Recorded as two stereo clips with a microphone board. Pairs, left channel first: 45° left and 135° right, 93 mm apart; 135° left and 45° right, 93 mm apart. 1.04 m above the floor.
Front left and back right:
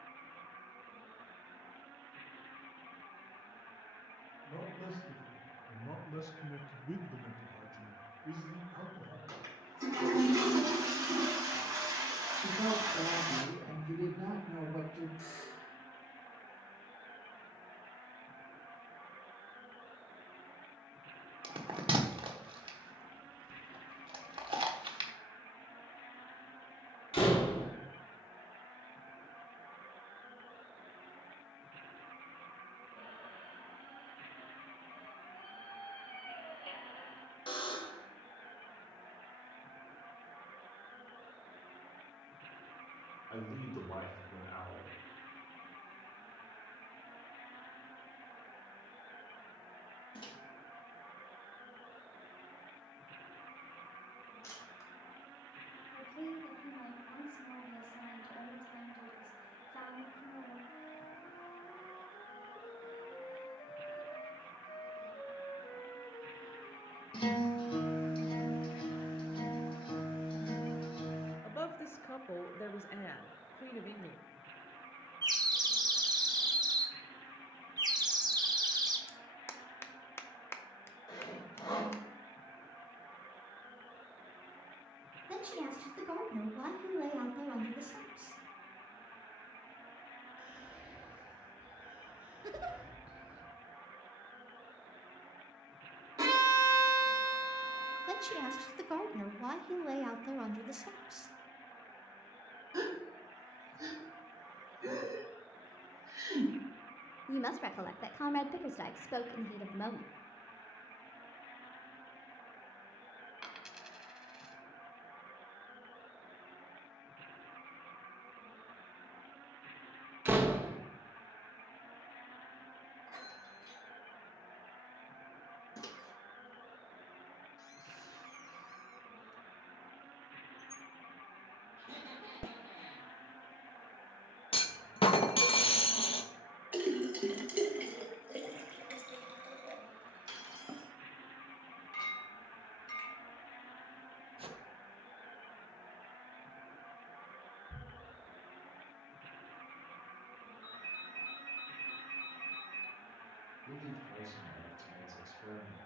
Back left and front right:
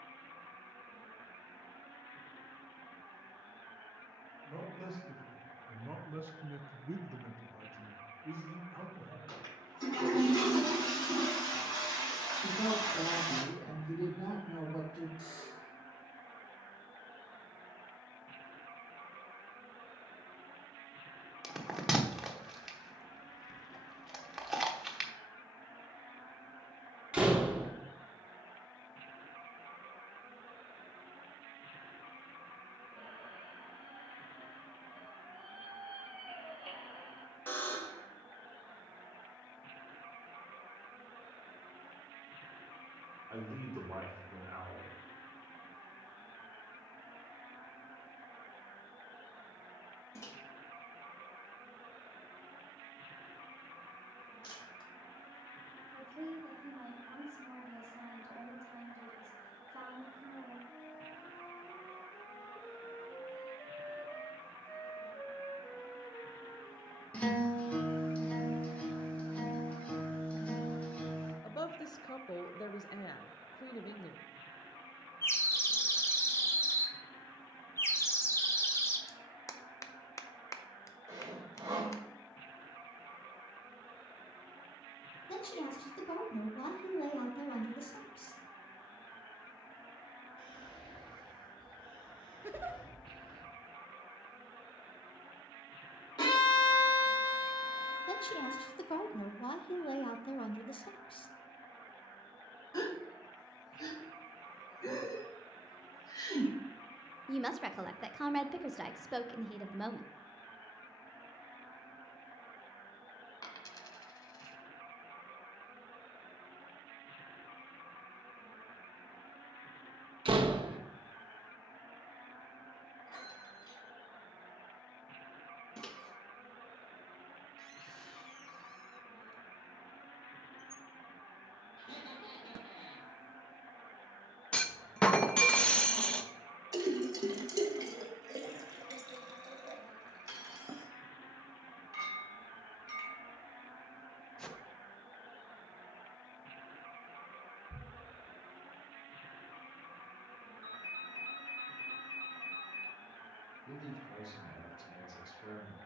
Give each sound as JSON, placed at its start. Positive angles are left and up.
{"t": 4.5, "sound": "a man speaking", "azimuth_deg": 45, "distance_m": 1.9}
{"t": 9.3, "sound": "a toilet flushing", "azimuth_deg": 170, "distance_m": 4.5}
{"t": 12.4, "sound": "a woman speaking", "azimuth_deg": 175, "distance_m": 2.5}
{"t": 15.2, "sound": "a buzzer", "azimuth_deg": 100, "distance_m": 3.0}
{"t": 21.4, "sound": "a bell", "azimuth_deg": -130, "distance_m": 1.0}
{"t": 27.1, "sound": "a door slam", "azimuth_deg": 30, "distance_m": 1.7}
{"t": 33.0, "sound": "a squeak", "azimuth_deg": 45, "distance_m": 3.0}
{"t": 37.5, "sound": "a buzzer", "azimuth_deg": 70, "distance_m": 1.1}
{"t": 43.3, "sound": "a man speaking", "azimuth_deg": 20, "distance_m": 3.0}
{"t": 50.1, "sound": "a microwave", "azimuth_deg": 75, "distance_m": 1.1}
{"t": 54.4, "sound": "a camera shutter", "azimuth_deg": 100, "distance_m": 2.0}
{"t": 55.9, "sound": "a woman speaking", "azimuth_deg": 15, "distance_m": 2.0}
{"t": 60.7, "sound": "a flute", "azimuth_deg": 70, "distance_m": 1.3}
{"t": 67.1, "sound": "a guitar", "azimuth_deg": 60, "distance_m": 1.2}
{"t": 71.4, "sound": "a woman speaking", "azimuth_deg": 105, "distance_m": 0.5}
{"t": 75.2, "sound": "a bird", "azimuth_deg": -165, "distance_m": 0.8}
{"t": 79.1, "sound": "a clap", "azimuth_deg": 95, "distance_m": 0.6}
{"t": 81.1, "sound": "sawing", "azimuth_deg": 5, "distance_m": 2.5}
{"t": 85.3, "sound": "a woman speaking", "azimuth_deg": 150, "distance_m": 1.8}
{"t": 90.4, "sound": "whispering", "azimuth_deg": 150, "distance_m": 3.0}
{"t": 92.4, "sound": "a giggle", "azimuth_deg": -105, "distance_m": 0.5}
{"t": 96.2, "sound": "a violin", "azimuth_deg": 175, "distance_m": 1.3}
{"t": 98.1, "sound": "a woman speaking", "azimuth_deg": 140, "distance_m": 0.7}
{"t": 102.7, "sound": "a gasp", "azimuth_deg": 180, "distance_m": 1.2}
{"t": 107.3, "sound": "a woman speaking", "azimuth_deg": 40, "distance_m": 0.5}
{"t": 113.4, "sound": "a dropped coin", "azimuth_deg": 145, "distance_m": 1.1}
{"t": 120.2, "sound": "a door slam", "azimuth_deg": -70, "distance_m": 0.8}
{"t": 123.1, "sound": "a bell", "azimuth_deg": 175, "distance_m": 4.5}
{"t": 125.8, "sound": "a microwave", "azimuth_deg": 55, "distance_m": 0.6}
{"t": 131.8, "sound": "laughter", "azimuth_deg": 160, "distance_m": 3.5}
{"t": 134.5, "sound": "a clunk", "azimuth_deg": 55, "distance_m": 0.5}
{"t": 136.7, "sound": "a splash", "azimuth_deg": -70, "distance_m": 1.0}
{"t": 140.3, "sound": "cutlery clinking", "azimuth_deg": -105, "distance_m": 1.5}
{"t": 141.9, "sound": "a clink", "azimuth_deg": 5, "distance_m": 2.0}
{"t": 144.4, "sound": "a whoosh", "azimuth_deg": -140, "distance_m": 0.7}
{"t": 147.7, "sound": "a thud", "azimuth_deg": 45, "distance_m": 1.3}
{"t": 150.6, "sound": "a ringtone", "azimuth_deg": 0, "distance_m": 2.5}
{"t": 153.7, "sound": "a man speaking", "azimuth_deg": 175, "distance_m": 3.0}